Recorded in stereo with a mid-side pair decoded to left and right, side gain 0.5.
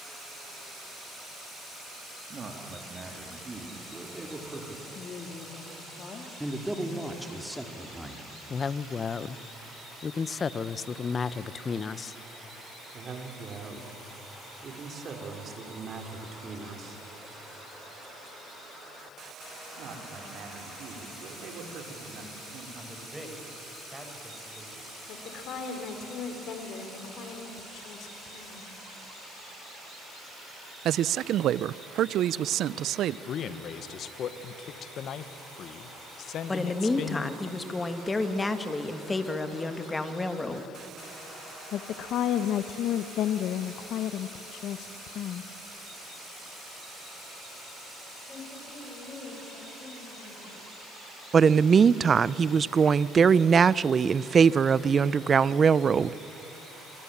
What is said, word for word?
Not much matter indeed. They were perfect. And the double watch was set behind him. Well, well. We can settle this little matter between us. Well, well. We can settle this little matter between us. Not much matter indeed. They were perfect on the day. That's the truth. But the cry of my tailor's vendor inquired the choice of people. As his second labor, Hercules was sent to slay them. Brian raised his foot and kicked the knife free. But in the meantime, he was growing very naturally in favor of the Underground Railroad. Like the cry of an itinerant vendor in a quiet and picturesque town. But in the meantime, he was growing very naturally in favor of the Underground Railroad.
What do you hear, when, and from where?
2.3 s a man speaking: 40° right, 3.5 m; by 4.8 s 15° right, 5.5 m
5.0 s a woman speaking: 45° left, 2.5 m
6.4 s a man speaking: 5° right, 2.5 m
8.5 s a woman speaking: 40° left, 0.9 m
12.9 s a woman speaking: 45° right, 4.5 m
19.8 s a man speaking: 65° right, 5 m
22.8 s a man speaking: 10° right, 6 m
25.1 s a woman speaking: 70° left, 4 m
30.9 s a man speaking: 65° right, 0.6 m
33.3 s a man speaking: 60° left, 1.5 m
36.5 s a woman speaking: 20° left, 2 m
41.7 s a woman speaking: 70° left, 1.0 m
48.3 s a woman speaking: 25° left, 8.5 m
51.3 s a woman speaking: 35° right, 0.7 m